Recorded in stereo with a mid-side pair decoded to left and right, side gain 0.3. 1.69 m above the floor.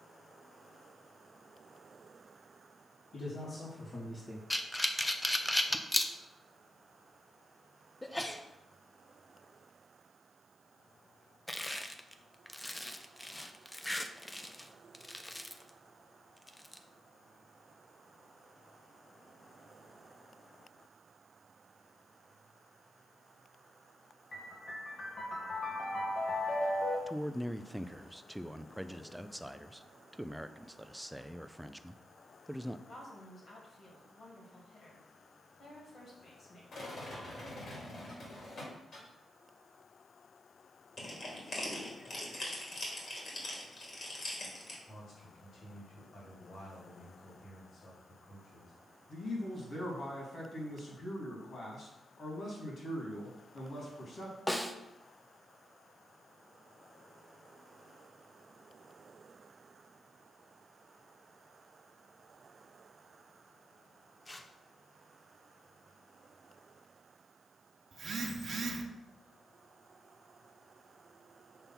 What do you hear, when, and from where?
3.1 s a man speaking: 55° left, 2.5 m; by 4.4 s 15° left, 1.5 m
4.5 s breathing: 10° left, 0.7 m
8.0 s a sneeze: 15° left, 1.0 m
11.5 s crushing: 10° left, 0.7 m
24.3 s a piano: 55° left, 1.6 m
27.1 s a man speaking: 5° right, 0.5 m
32.9 s a woman speaking: 55° left, 2.5 m
36.7 s a rattle: 70° left, 3 m
41.0 s crushing: 55° left, 2.5 m
44.9 s a man speaking: 70° left, 3 m
49.1 s a man speaking: 60° left, 3 m
54.5 s a snare drum: 10° left, 0.8 m
64.2 s tearing paper: 25° left, 0.9 m
67.9 s a phone buzzing: 55° right, 1.1 m